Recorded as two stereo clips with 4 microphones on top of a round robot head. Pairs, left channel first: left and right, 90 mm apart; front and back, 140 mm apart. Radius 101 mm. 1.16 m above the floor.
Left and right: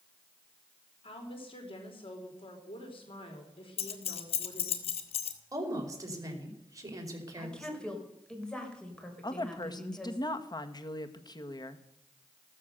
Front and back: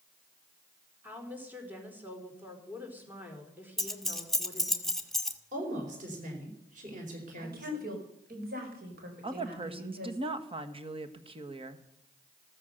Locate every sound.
1.0 s a woman speaking: 100° left, 4.5 m
3.8 s keys jangling: 85° left, 1.5 m
5.5 s a woman speaking: 140° right, 5 m
7.4 s a woman speaking: 170° left, 5 m
9.2 s a woman speaking: 130° left, 1.8 m